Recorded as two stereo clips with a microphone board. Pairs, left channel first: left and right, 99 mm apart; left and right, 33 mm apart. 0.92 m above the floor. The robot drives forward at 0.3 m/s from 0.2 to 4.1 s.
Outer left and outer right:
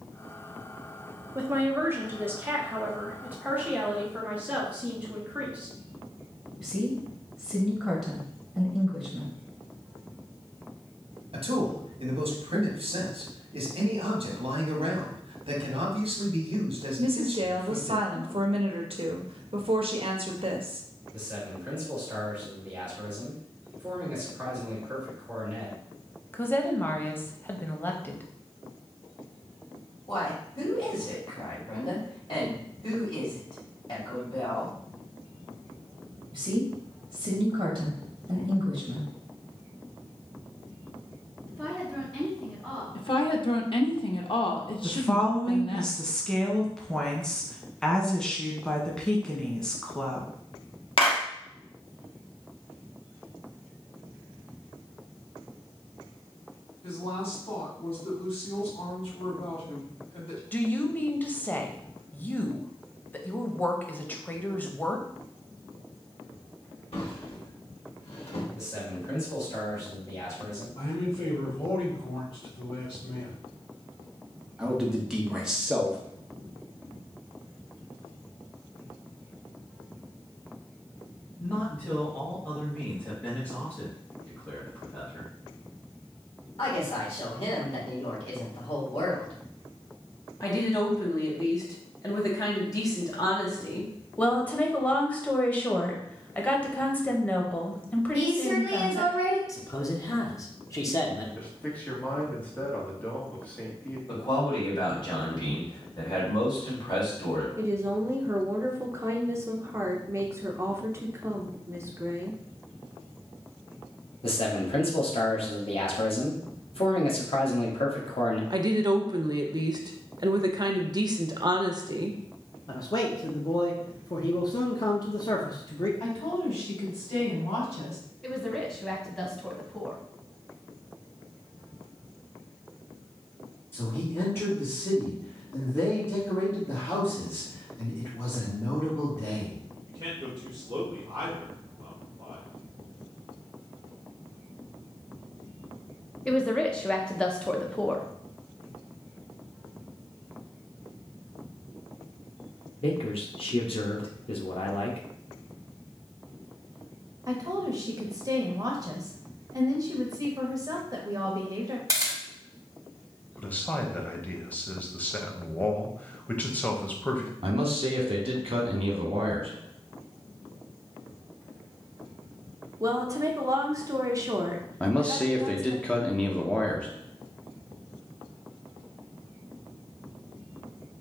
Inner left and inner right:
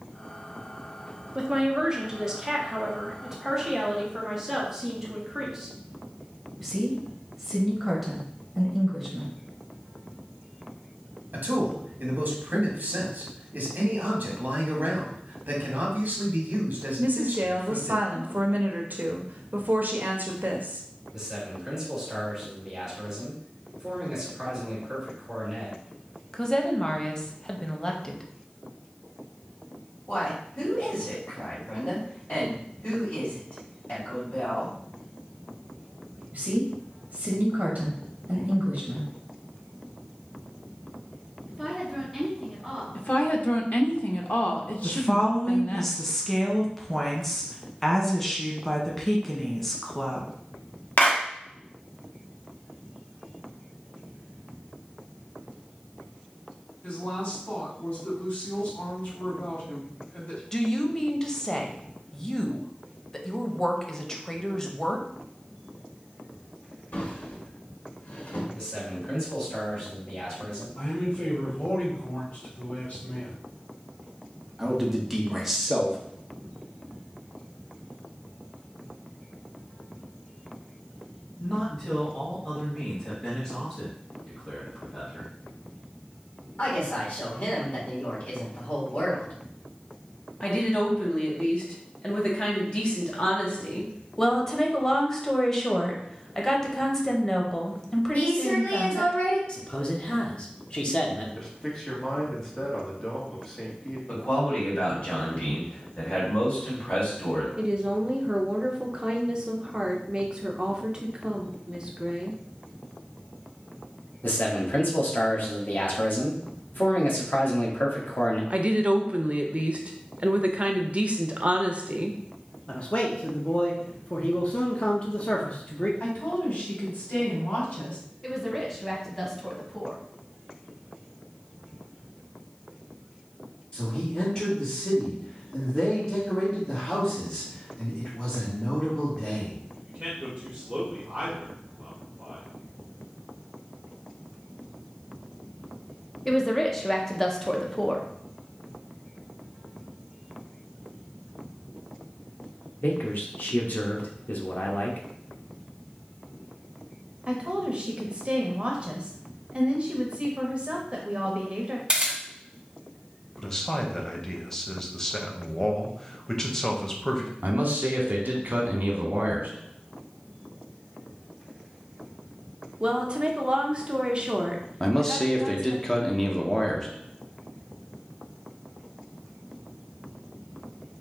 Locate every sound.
1.4 s a woman speaking: 25° right (ahead or behind), 0.7 m; by 5.7 s 15° right (ahead or behind), 1.2 m
6.6 s a woman speaking: centre (ahead or behind), 0.8 m
11.3 s a man speaking: 75° right (ahead or behind), 1.1 m
17.0 s a woman speaking: 75° right (ahead or behind), 0.7 m
21.1 s a man speaking: 15° right (ahead or behind), 2 m
26.3 s a woman speaking: 20° left (ahead or behind), 0.6 m
30.1 s a woman speaking: 55° left (ahead or behind), 2.5 m
36.3 s a woman speaking: 55° right (ahead or behind), 1.0 m
41.5 s a woman speaking: centre (ahead or behind), 1.6 m
43.0 s a woman speaking: 60° left (ahead or behind), 0.7 m
44.8 s a woman speaking: 5° left (ahead or behind), 0.9 m
51.0 s a clap: 70° left (ahead or behind), 1.1 m
56.8 s a woman speaking: 75° left (ahead or behind), 2 m
60.5 s a woman speaking: 15° left (ahead or behind), 0.6 m
66.9 s a drawer: 75° left (ahead or behind), 1.4 m
68.5 s a man speaking: 35° left (ahead or behind), 1.9 m
70.8 s a man speaking: 50° left (ahead or behind), 1.3 m
74.6 s a man speaking: 5° right (ahead or behind), 1.0 m
81.4 s a man speaking: 15° left (ahead or behind), 1.3 m
86.6 s a woman speaking: 70° left (ahead or behind), 2.0 m
90.4 s a woman speaking: 35° left (ahead or behind), 1.2 m
94.2 s a woman speaking: 15° left (ahead or behind), 0.8 m
98.1 s a woman speaking: 80° left, 1.9 m
99.5 s a man speaking: 35° left (ahead or behind), 0.8 m
101.3 s a man speaking: 15° left (ahead or behind), 1.4 m
104.1 s a man speaking: 50° left (ahead or behind), 2 m
107.6 s a woman speaking: 30° right (ahead or behind), 0.5 m
114.2 s a man speaking: 70° left (ahead or behind), 1.0 m
118.5 s a woman speaking: 45° right (ahead or behind), 0.5 m
122.7 s a man speaking: 40° left (ahead or behind), 0.5 m
126.0 s a woman speaking: 75° left (ahead or behind), 2 m
128.2 s a woman speaking: 5° left (ahead or behind), 0.9 m
133.7 s a man speaking: 30° left (ahead or behind), 1.5 m
139.9 s a man speaking: 35° right (ahead or behind), 1.2 m
146.2 s a woman speaking: 10° left (ahead or behind), 0.5 m
152.8 s a man speaking: 70° left (ahead or behind), 0.8 m
157.3 s a woman speaking: 40° right (ahead or behind), 0.9 m
161.9 s a camera shutter: 30° right (ahead or behind), 1.4 m
163.4 s a man speaking: 15° left (ahead or behind), 0.7 m
167.4 s a man speaking: 75° right (ahead or behind), 1.0 m
172.8 s a woman speaking: 35° right (ahead or behind), 0.6 m
174.8 s a man speaking: 10° left (ahead or behind), 0.6 m